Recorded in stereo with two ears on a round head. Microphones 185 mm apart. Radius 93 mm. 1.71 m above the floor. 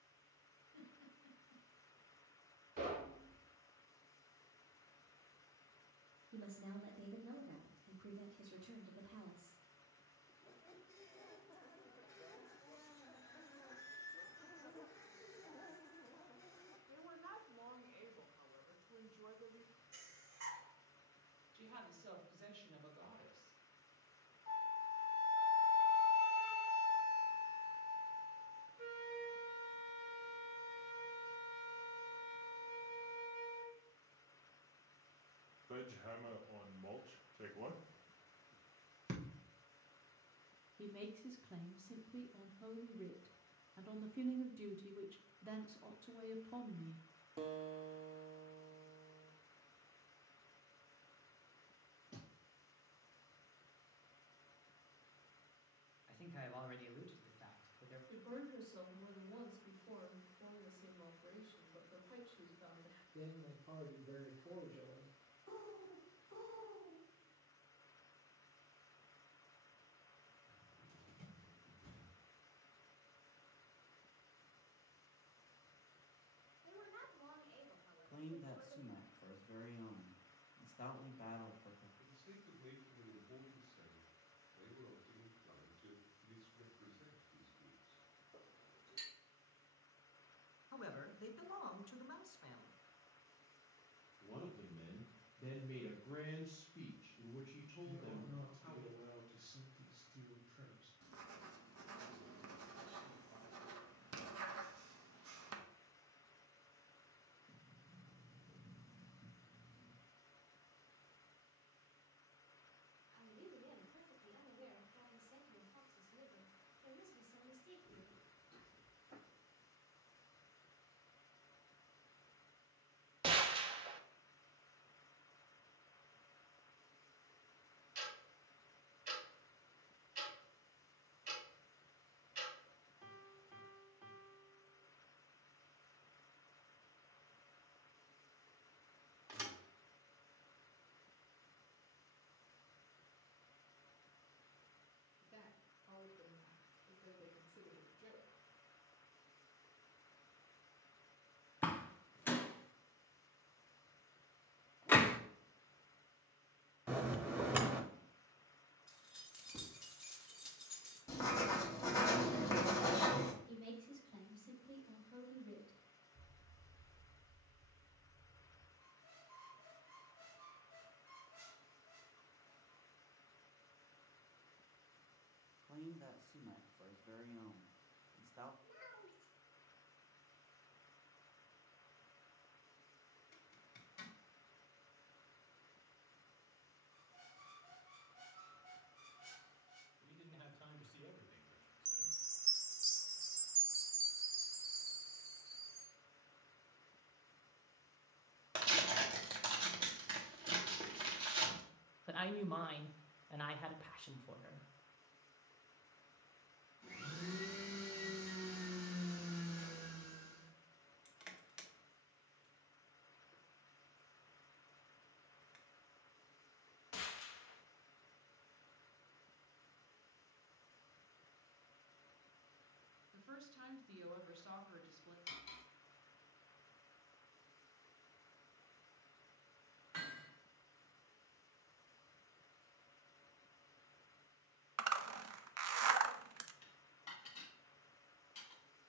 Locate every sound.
0.7 s a giggle: 40° right (ahead or behind), 2 m
2.8 s knocking: 40° right (ahead or behind), 2.5 m
6.3 s a woman speaking: 80° right, 1.4 m
10.3 s a squeak: 15° left (ahead or behind), 0.6 m
16.9 s a woman speaking: 80° right, 1.3 m
19.9 s breathing: 55° right (ahead or behind), 2.5 m
21.5 s a woman speaking: 50° right (ahead or behind), 3.5 m
24.5 s a flute: 80° left, 1.0 m
28.8 s a flute: 55° right (ahead or behind), 3.5 m
35.7 s hammering: 40° right (ahead or behind), 1.2 m
40.8 s a woman speaking: 10° right (ahead or behind), 0.7 m
47.4 s a guitar: 30° right (ahead or behind), 0.7 m
52.1 s a thud: 20° right (ahead or behind), 2.5 m
56.1 s a man speaking: 10° left (ahead or behind), 1.7 m
58.1 s a woman speaking: 25° right (ahead or behind), 4 m
63.1 s a man speaking: 35° right (ahead or behind), 2 m
65.5 s a bird: 65° right (ahead or behind), 4 m
70.5 s a cupboard door: 35° right (ahead or behind), 4 m
76.6 s a woman speaking: 80° right, 2.5 m
78.0 s a man speaking: 40° left (ahead or behind), 1.4 m
82.0 s a man speaking: 55° right (ahead or behind), 4 m
88.3 s a clink: 20° right (ahead or behind), 3 m
90.7 s a man speaking: 65° left (ahead or behind), 1.0 m
94.2 s a man speaking: 15° left (ahead or behind), 1.4 m
97.8 s a man speaking: 50° right (ahead or behind), 1.6 m
101.0 s writing: 80° right, 0.9 m
107.5 s a sliding door: 15° right (ahead or behind), 1.9 m
113.1 s a woman speaking: 45° right (ahead or behind), 3.5 m
117.8 s footsteps: 60° right (ahead or behind), 4 m; by 119.6 s 30° right (ahead or behind), 4.5 m
123.2 s a gunshot: 25° right (ahead or behind), 0.6 m
128.0 s ticking: 45° right (ahead or behind), 2.5 m
133.0 s a piano: 10° right (ahead or behind), 1.3 m
139.3 s a thud: 15° right (ahead or behind), 1.2 m
145.2 s a woman speaking: 15° right (ahead or behind), 2.5 m
151.6 s a door slam: 10° left (ahead or behind), 0.6 m
156.9 s a bell: 10° right (ahead or behind), 0.8 m
158.9 s keys jangling: 5° right (ahead or behind), 1.9 m
161.1 s writing: 15° left (ahead or behind), 1.3 m
163.5 s a woman speaking: 25° right (ahead or behind), 4 m
166.2 s an explosion: 85° right, 1.2 m
168.8 s a squeak: 10° right (ahead or behind), 2 m
175.6 s a man speaking: 15° right (ahead or behind), 0.9 m
178.6 s a child speaking: 45° left (ahead or behind), 1.1 m
183.3 s a zipper: 50° left (ahead or behind), 1.2 m
186.9 s a squeak: 40° right (ahead or behind), 3 m
190.0 s a man speaking: 20° right (ahead or behind), 2.5 m
191.8 s a chime: 75° right (ahead or behind), 2 m
198.6 s tearing paper: 25° right (ahead or behind), 1.3 m
202.1 s a woman speaking: 5° left (ahead or behind), 0.9 m
206.8 s a blender: 5° left (ahead or behind), 3 m
211.1 s crushing: 5° right (ahead or behind), 1.2 m
216.9 s a gunshot: 70° left (ahead or behind), 0.8 m
223.1 s a woman speaking: 65° right (ahead or behind), 1.4 m
225.3 s cutlery clinking: 55° left (ahead or behind), 1.6 m
229.9 s hammering: 65° right (ahead or behind), 1.8 m
234.8 s a zipper: 85° right, 0.6 m
236.6 s dishes clattering: 35° left (ahead or behind), 1.6 m